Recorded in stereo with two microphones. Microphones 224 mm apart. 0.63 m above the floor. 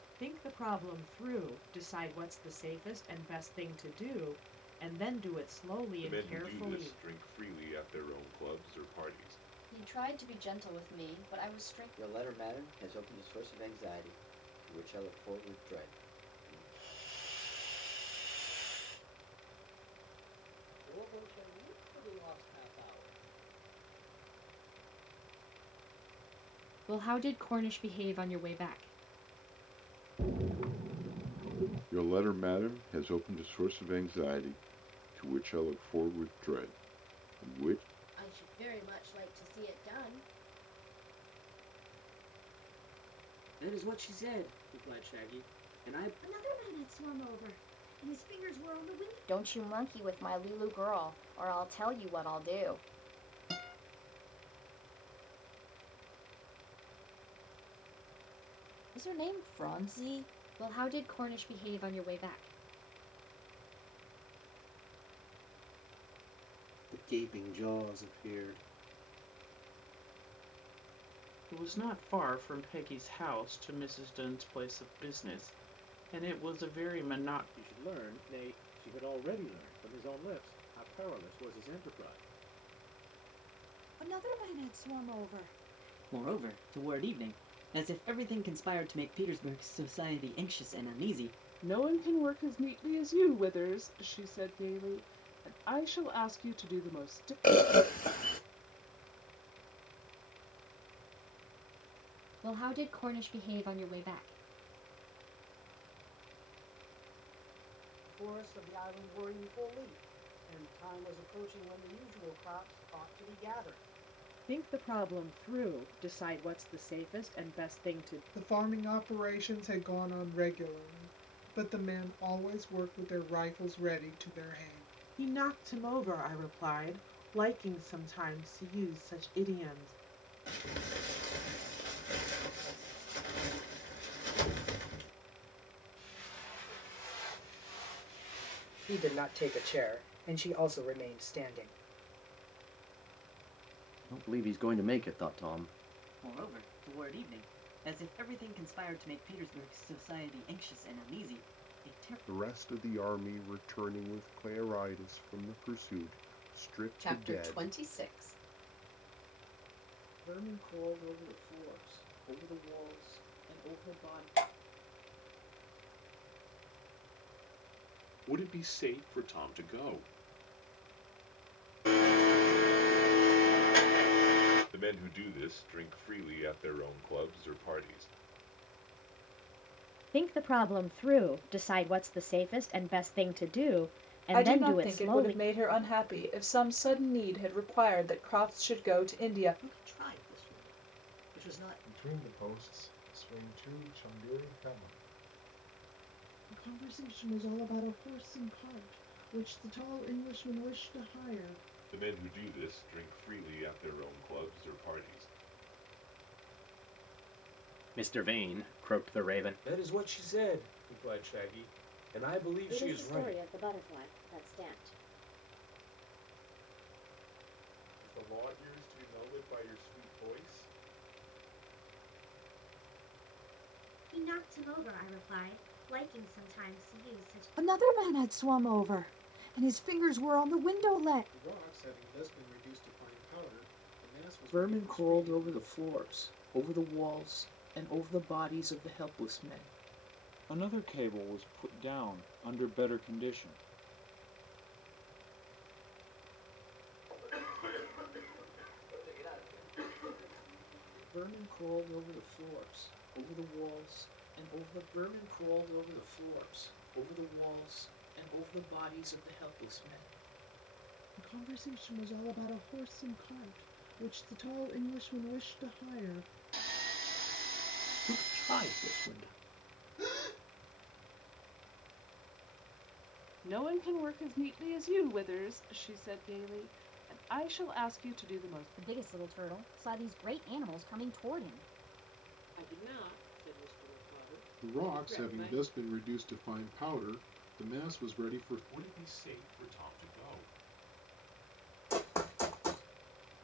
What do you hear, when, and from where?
0.2 s a woman speaking: centre (ahead or behind), 1.1 m
6.0 s a man speaking: 55° left (ahead or behind), 1.3 m
9.7 s a woman speaking: 30° left (ahead or behind), 4 m
12.0 s a man speaking: 20° left (ahead or behind), 2 m
16.7 s a hiss: 70° left (ahead or behind), 3 m
20.9 s a man speaking: 40° left (ahead or behind), 3.5 m
26.9 s a woman speaking: centre (ahead or behind), 0.8 m
30.2 s a splash: 35° right (ahead or behind), 0.8 m
31.9 s a man speaking: 5° right (ahead or behind), 0.5 m
38.2 s a woman speaking: 50° left (ahead or behind), 4 m
43.6 s a man speaking: 45° left (ahead or behind), 1.8 m
46.2 s a woman speaking: 70° left (ahead or behind), 2.5 m
49.3 s a woman speaking: 10° left (ahead or behind), 0.8 m
53.5 s a guitar: centre (ahead or behind), 2 m
59.0 s a woman speaking: 20° left (ahead or behind), 0.9 m
60.6 s a woman speaking: 20° left (ahead or behind), 1.2 m
66.9 s a man speaking: 45° left (ahead or behind), 3 m
71.5 s a woman speaking: 5° left (ahead or behind), 1.2 m
77.6 s a man speaking: 40° left (ahead or behind), 1.2 m
84.0 s a woman speaking: 40° right (ahead or behind), 0.7 m
86.1 s a man speaking: 20° right (ahead or behind), 1.4 m
91.6 s a woman speaking: 20° left (ahead or behind), 0.9 m
97.4 s a bird: 40° left (ahead or behind), 0.9 m
102.4 s a woman speaking: 20° right (ahead or behind), 1.2 m
108.1 s a man speaking: 15° left (ahead or behind), 3 m
114.5 s a woman speaking: 20° left (ahead or behind), 0.7 m
118.3 s a woman speaking: 55° left (ahead or behind), 1.3 m
125.2 s a woman speaking: 15° left (ahead or behind), 1.3 m
130.5 s crumpling: 60° left (ahead or behind), 2 m
136.0 s footsteps: 5° left (ahead or behind), 3 m; by 139.9 s 50° left (ahead or behind), 3 m
138.9 s a man speaking: 20° left (ahead or behind), 1.9 m
144.1 s a man speaking: 5° left (ahead or behind), 0.6 m
146.2 s a man speaking: 10° right (ahead or behind), 1.7 m
152.3 s a man speaking: 15° left (ahead or behind), 0.6 m
157.0 s a woman speaking: 15° left (ahead or behind), 3 m
160.2 s a woman speaking: 40° left (ahead or behind), 2.5 m
164.4 s dripping: 65° left (ahead or behind), 1.3 m
168.3 s a man speaking: 55° left (ahead or behind), 1.3 m
171.8 s a blender: 80° left, 1.9 m
174.7 s a man speaking: 65° left (ahead or behind), 1.5 m
180.1 s a woman speaking: 5° left (ahead or behind), 0.6 m
184.3 s a woman speaking: 15° left (ahead or behind), 1.9 m
189.6 s a man speaking: 50° left (ahead or behind), 5 m
191.8 s a man speaking: 75° left (ahead or behind), 4 m
196.5 s a woman speaking: 60° left (ahead or behind), 2 m
201.9 s a man speaking: 40° left (ahead or behind), 3.5 m
208.0 s a man speaking: 10° left (ahead or behind), 0.6 m
209.7 s a man speaking: 60° left (ahead or behind), 2 m
212.7 s a woman speaking: 45° left (ahead or behind), 3 m
218.0 s a man speaking: 60° left (ahead or behind), 3.5 m
224.1 s a woman speaking: 70° left (ahead or behind), 3 m
227.6 s a woman speaking: 20° right (ahead or behind), 0.6 m
231.3 s a man speaking: 70° left (ahead or behind), 3.5 m
234.5 s a woman speaking: 15° left (ahead or behind), 0.9 m
240.5 s a man speaking: 25° left (ahead or behind), 0.7 m
247.1 s a cough: 15° left (ahead or behind), 2 m
251.1 s a woman speaking: 35° left (ahead or behind), 2 m
254.9 s a woman speaking: 60° left (ahead or behind), 4 m
261.2 s a woman speaking: 70° left (ahead or behind), 2.5 m
266.5 s sawing: 45° right (ahead or behind), 0.7 m
268.1 s a man speaking: 35° left (ahead or behind), 1.1 m
270.0 s a gasp: 15° left (ahead or behind), 1.6 m
273.4 s a woman speaking: 5° right (ahead or behind), 0.8 m
278.8 s a woman speaking: 20° right (ahead or behind), 1.0 m
282.6 s a woman speaking: 50° left (ahead or behind), 4.5 m
284.6 s a man speaking: 20° right (ahead or behind), 1.3 m
288.7 s a man speaking: 20° left (ahead or behind), 3.5 m
291.9 s running footsteps: 10° left (ahead or behind), 1.5 m